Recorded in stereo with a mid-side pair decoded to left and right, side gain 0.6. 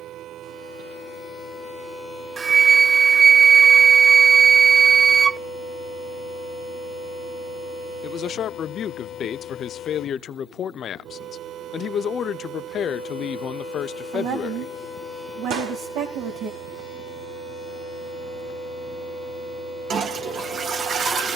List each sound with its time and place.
2.4 s a flute: 30° right, 0.5 m
8.0 s a man speaking: 45° left, 0.7 m
14.1 s a woman speaking: 65° right, 2.5 m
15.5 s a gunshot: 70° right, 3.5 m
19.9 s a toilet flushing: 50° right, 2 m